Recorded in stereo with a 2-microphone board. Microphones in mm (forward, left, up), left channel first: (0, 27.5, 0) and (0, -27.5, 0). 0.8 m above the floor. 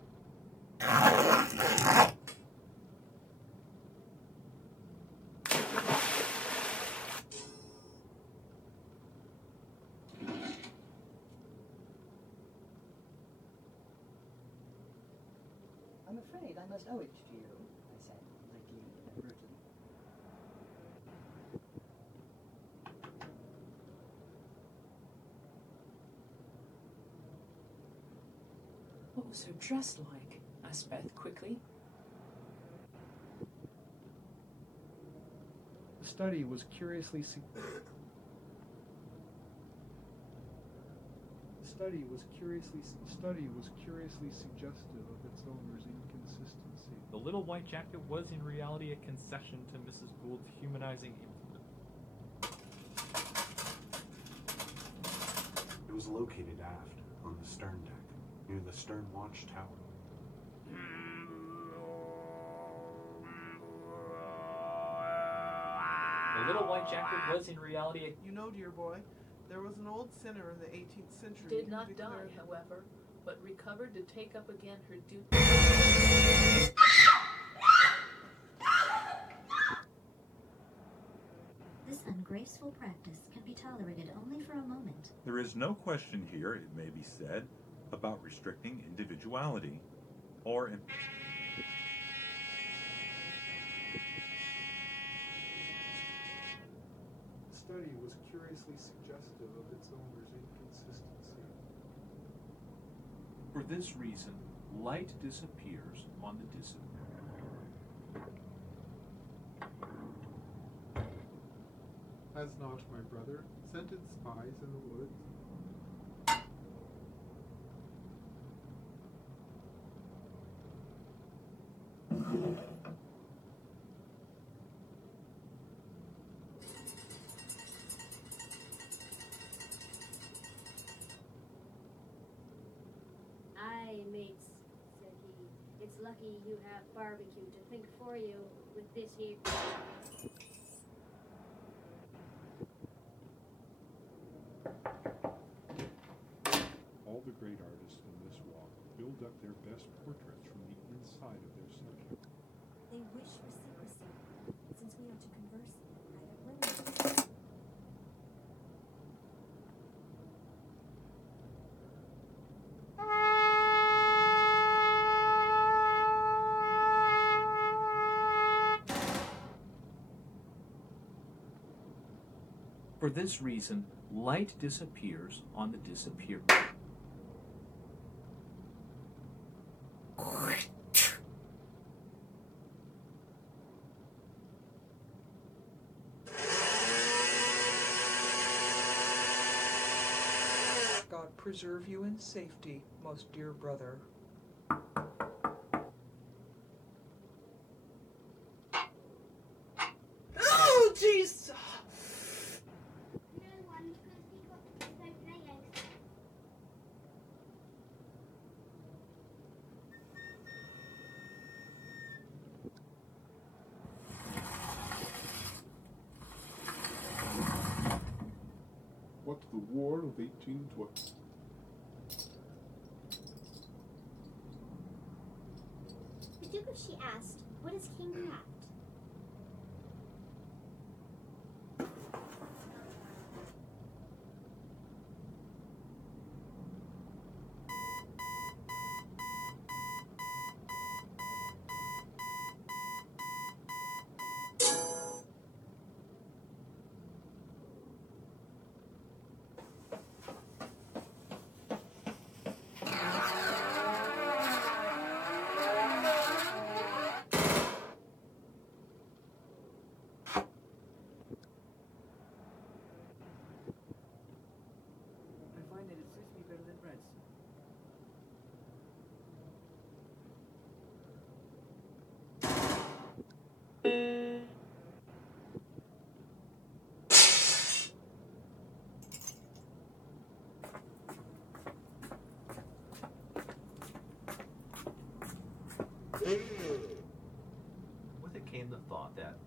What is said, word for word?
I'm afraid I must owe it to you, I said, lightly and brutally. What was her dress like? Asked Beth quickly. The study was curiously sig- The study was curiously the study was curiously suggestive of its owner's inconsistency. The little white jacket was in reality a concession to Missus Gould's humanizing influence. It was located aft on the stern deck, near the stern watchtower. The little white jacket was in reality a... You know, dear boy, there was an old sinner in the eighteenth century. Did not die, however, but recovered to take up again her duty. This ungraceful practice can be tolerated only for a moment. There is no question here, it may be said, about restricting individuality, or... In- the study was curiously suggestive of its owner's inconsistency. For this reason, light disappears on the distant. Has not my brother scented spies in the woods? Aye, mates, said he. It's lucky you have barbecue to think for you with this here. All the great artists in this walk build up their best portraits from the inside of their subject. They wish for secrecy. Since we are to converse, I have learned. For this reason, light disappears on the disappear. God preserve you in safety, most dear brother. Oh, jeez! What the War of eighteen twenty? The Duke of She asked, what is kingcraft? With it came the thought that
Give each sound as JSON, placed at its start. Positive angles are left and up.
{"t": 0.8, "sound": "a zipper", "side_deg": -75, "distance_m": 0.5}
{"t": 2.2, "sound": "dripping", "side_deg": -70, "distance_m": 0.7}
{"t": 5.5, "sound": "a splash", "side_deg": 20, "distance_m": 0.6}
{"t": 7.3, "sound": "a chime", "side_deg": 30, "distance_m": 1.6}
{"t": 10.1, "sound": "a drawer", "side_deg": -65, "distance_m": 2.5}
{"t": 16.1, "sound": "a man speaking", "side_deg": -65, "distance_m": 1.5}
{"t": 22.9, "sound": "knocking", "side_deg": -35, "distance_m": 3.0}
{"t": 29.2, "sound": "a woman speaking", "side_deg": -60, "distance_m": 2.0}
{"t": 36.0, "sound": "a man speaking", "side_deg": -30, "distance_m": 0.7}
{"t": 37.5, "sound": "a cough", "side_deg": 65, "distance_m": 2.5}
{"t": 41.6, "sound": "a man speaking", "side_deg": 40, "distance_m": 1.0}
{"t": 43.0, "sound": "a man speaking", "side_deg": -25, "distance_m": 0.6}
{"t": 47.1, "sound": "a man speaking", "side_deg": 35, "distance_m": 0.6}
{"t": 52.4, "sound": "a dropped coin", "side_deg": -55, "distance_m": 2.5}
{"t": 55.9, "sound": "a man speaking", "side_deg": -30, "distance_m": 3.0}
{"t": 60.6, "sound": "singing", "side_deg": 35, "distance_m": 0.8}
{"t": 66.3, "sound": "a man speaking", "side_deg": 35, "distance_m": 1.7}
{"t": 68.2, "sound": "a woman speaking", "side_deg": 10, "distance_m": 1.1}
{"t": 71.4, "sound": "a woman speaking", "side_deg": -20, "distance_m": 2.0}
{"t": 75.3, "sound": "a fire alarm", "side_deg": -45, "distance_m": 1.9}
{"t": 76.8, "sound": "a scream", "side_deg": 5, "distance_m": 1.5}
{"t": 81.8, "sound": "a woman speaking", "side_deg": -30, "distance_m": 3.5}
{"t": 85.2, "sound": "a man speaking", "side_deg": 55, "distance_m": 0.9}
{"t": 90.9, "sound": "a trumpet", "side_deg": -50, "distance_m": 1.0}
{"t": 97.5, "sound": "a man speaking", "side_deg": 55, "distance_m": 1.6}
{"t": 103.5, "sound": "a man speaking", "side_deg": -35, "distance_m": 1.4}
{"t": 106.9, "sound": "a drawer", "side_deg": -20, "distance_m": 0.5}
{"t": 112.3, "sound": "a woman speaking", "side_deg": 20, "distance_m": 1.5}
{"t": 116.3, "sound": "dishes clattering", "side_deg": 5, "distance_m": 1.1}
{"t": 122.1, "sound": "a drawer", "side_deg": 60, "distance_m": 0.9}
{"t": 126.6, "sound": "a bird", "side_deg": 65, "distance_m": 2.0}
{"t": 133.6, "sound": "a woman speaking", "side_deg": -40, "distance_m": 2.5}
{"t": 139.4, "sound": "a gunshot", "side_deg": -40, "distance_m": 2.5}
{"t": 144.7, "sound": "knocking", "side_deg": -20, "distance_m": 0.6}
{"t": 147.1, "sound": "a man speaking", "side_deg": -10, "distance_m": 0.6}
{"t": 152.9, "sound": "a woman speaking", "side_deg": 70, "distance_m": 2.5}
{"t": 156.6, "sound": "crushing", "side_deg": 55, "distance_m": 0.6}
{"t": 163.0, "sound": "a trumpet", "side_deg": 70, "distance_m": 0.8}
{"t": 168.9, "sound": "a gunshot", "side_deg": 5, "distance_m": 1.1}
{"t": 173.0, "sound": "a man speaking", "side_deg": 40, "distance_m": 0.7}
{"t": 176.5, "sound": "a clap", "side_deg": -5, "distance_m": 0.8}
{"t": 180.2, "sound": "throat clearing", "side_deg": 35, "distance_m": 0.8}
{"t": 186.3, "sound": "a blender", "side_deg": 40, "distance_m": 2.0}
{"t": 191.1, "sound": "a woman speaking", "side_deg": 5, "distance_m": 1.4}
{"t": 194.7, "sound": "knocking", "side_deg": 30, "distance_m": 0.6}
{"t": 198.7, "sound": "ticking", "side_deg": -35, "distance_m": 1.2}
{"t": 200.3, "sound": "a shout", "side_deg": 65, "distance_m": 2.5}
{"t": 203.3, "sound": "a child speaking", "side_deg": -10, "distance_m": 1.1}
{"t": 209.9, "sound": "a flute", "side_deg": -65, "distance_m": 1.6}
{"t": 213.8, "sound": "a sliding door", "side_deg": 40, "distance_m": 1.0}
{"t": 219.2, "sound": "a man speaking", "side_deg": -30, "distance_m": 1.4}
{"t": 221.0, "sound": "a clink", "side_deg": -25, "distance_m": 2.0}
{"t": 226.4, "sound": "a woman speaking", "side_deg": -30, "distance_m": 3.0}
{"t": 228.1, "sound": "throat clearing", "side_deg": 25, "distance_m": 0.6}
{"t": 231.8, "sound": "running footsteps", "side_deg": -20, "distance_m": 2.0}
{"t": 237.7, "sound": "an alarm clock", "side_deg": 25, "distance_m": 0.8}
{"t": 244.6, "sound": "a chime", "side_deg": -50, "distance_m": 2.5}
{"t": 249.6, "sound": "running footsteps", "side_deg": -55, "distance_m": 3.0}
{"t": 252.9, "sound": "a zipper", "side_deg": 65, "distance_m": 1.6}
{"t": 257.3, "sound": "a gunshot", "side_deg": -35, "distance_m": 1.2}
{"t": 260.3, "sound": "a thud", "side_deg": -55, "distance_m": 1.3}
{"t": 265.5, "sound": "a man speaking", "side_deg": -25, "distance_m": 1.7}
{"t": 272.4, "sound": "a gunshot", "side_deg": 70, "distance_m": 2.0}
{"t": 273.8, "sound": "a piano", "side_deg": -10, "distance_m": 0.6}
{"t": 277.1, "sound": "breaking glass", "side_deg": 50, "distance_m": 1.6}
{"t": 279.0, "sound": "a clink", "side_deg": -55, "distance_m": 1.3}
{"t": 280.6, "sound": "footsteps", "side_deg": -50, "distance_m": 3.0}
{"t": 286.2, "sound": "a blender", "side_deg": 15, "distance_m": 0.5}
{"t": 288.2, "sound": "a man speaking", "side_deg": -20, "distance_m": 2.0}